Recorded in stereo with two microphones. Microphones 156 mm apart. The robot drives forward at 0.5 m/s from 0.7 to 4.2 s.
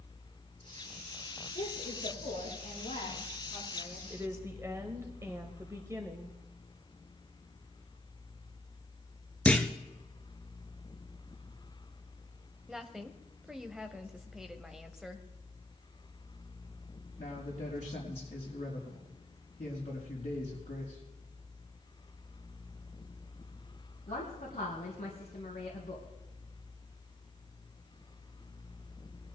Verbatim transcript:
It is the end and the beginning. Nothing, for you have anticipated my answer. Now the debtor's sentence is irrevocable. He has but a few days of grace. Once Papa lent my sister Maria a book.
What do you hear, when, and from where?
1.6 s a woman speaking: 45° left (ahead or behind), 7 m; by 4.0 s 35° left (ahead or behind), 8 m
4.1 s a woman speaking: 20° right (ahead or behind), 1.1 m
9.4 s a clunk: 10° left (ahead or behind), 0.9 m
12.7 s a woman speaking: 5° right (ahead or behind), 1.1 m
17.2 s a man speaking: 45° left (ahead or behind), 4 m
24.1 s a woman speaking: 45° left (ahead or behind), 2.5 m